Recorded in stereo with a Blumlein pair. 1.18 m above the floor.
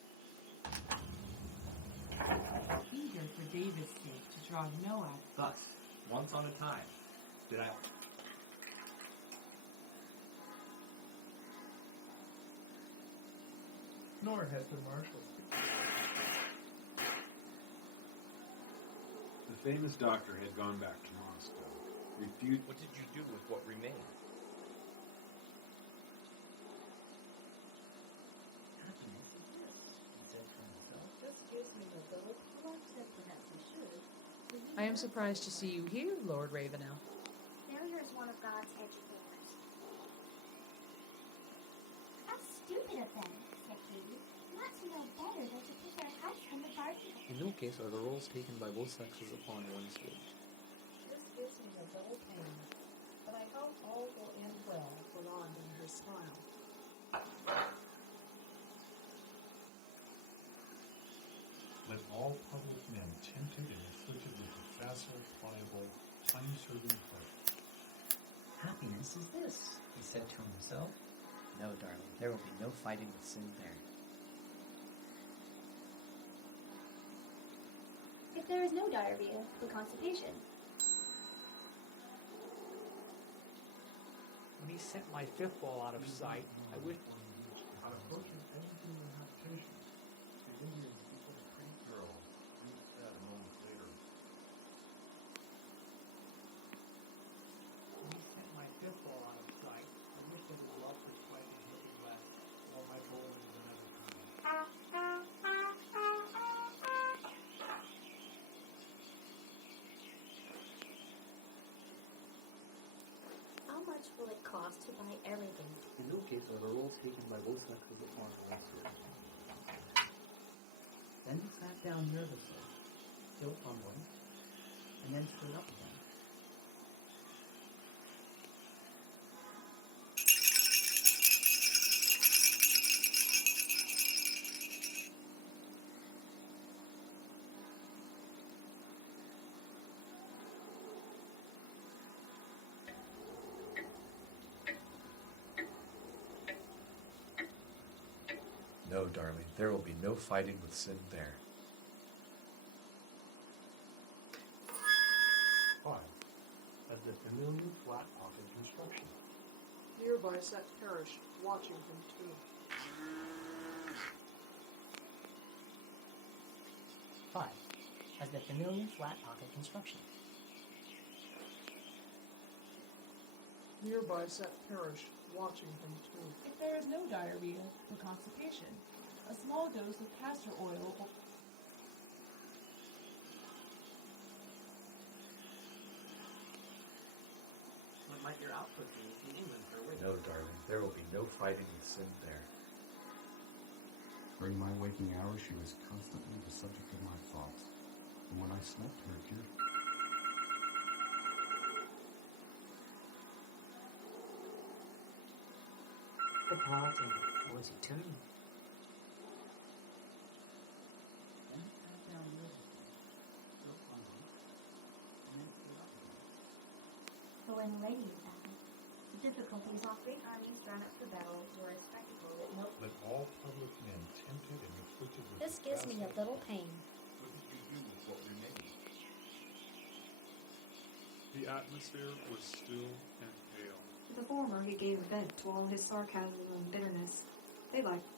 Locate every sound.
0.6 s tearing paper: 65° right, 1.2 m
2.9 s a woman speaking: 50° left, 1.2 m
5.4 s a man speaking: 55° right, 1.2 m
7.8 s crushing: 65° right, 1.1 m
14.2 s a woman speaking: 55° left, 1.1 m
15.5 s a gunshot: 65° left, 0.7 m
19.5 s a man speaking: 55° left, 0.6 m
22.7 s a man speaking: 40° right, 0.7 m
28.8 s a man speaking: 65° right, 1.3 m
31.2 s a woman speaking: 70° right, 1.4 m
32.5 s a woman speaking: 55° right, 1.1 m
34.8 s a woman speaking: 15° left, 0.6 m
37.7 s a woman speaking: 55° left, 0.7 m
42.3 s a woman speaking: 45° left, 1.1 m
47.3 s a man speaking: 15° left, 0.5 m
51.1 s a woman speaking: 50° left, 1.0 m
55.1 s a woman speaking: 50° left, 0.8 m
57.1 s dishes clattering: 65° right, 1.5 m
61.9 s a man speaking: 45° left, 1.0 m
66.3 s scissors: 30° right, 0.7 m
68.6 s a man speaking: 45° left, 1.0 m
71.5 s a man speaking: 10° right, 0.7 m
78.3 s a woman speaking: 60° left, 0.9 m
80.8 s a bell: 55° right, 0.5 m
84.6 s a man speaking: 25° left, 0.6 m
86.0 s a man speaking: 70° right, 1.7 m
87.8 s a man speaking: 65° right, 1.5 m
91.3 s a man speaking: 60° right, 1.1 m
98.0 s a man speaking: 65° right, 1.4 m
104.4 s a trumpet: 65° left, 0.9 m
107.2 s dishes clattering: 65° right, 0.8 m
113.7 s a woman speaking: 40° left, 0.8 m
116.0 s a man speaking: 70° right, 0.8 m
118.5 s a squeak: 55° right, 1.0 m
121.2 s a man speaking: 55° left, 0.9 m
130.2 s a rattle: straight ahead, 0.6 m
142.9 s ticking: 25° left, 0.6 m
148.8 s a man speaking: 30° right, 0.7 m
154.3 s a flute: 30° right, 0.5 m
155.8 s a man speaking: 65° right, 1.1 m
160.0 s a woman speaking: 45° right, 0.7 m
162.7 s a blender: 25° right, 0.6 m
167.3 s a man speaking: 20° right, 0.7 m
173.8 s a woman speaking: 30° left, 0.7 m
176.4 s a woman speaking: 40° right, 0.9 m
188.1 s a man speaking: 65° right, 1.6 m
189.9 s a man speaking: 55° right, 0.9 m
194.4 s a man speaking: 50° left, 1.1 m
199.6 s a phone ringing: 70° right, 1.6 m
206.5 s a woman speaking: 50° left, 0.8 m
211.5 s a man speaking: 70° right, 1.8 m
217.5 s a woman speaking: 55° right, 1.1 m
220.0 s a woman speaking: 60° right, 1.0 m
222.8 s a man speaking: 50° left, 1.0 m
225.4 s a woman speaking: 5° right, 0.7 m
227.2 s a man speaking: 65° right, 1.5 m
231.3 s a man speaking: 40° left, 0.5 m
234.1 s a woman speaking: 60° left, 0.9 m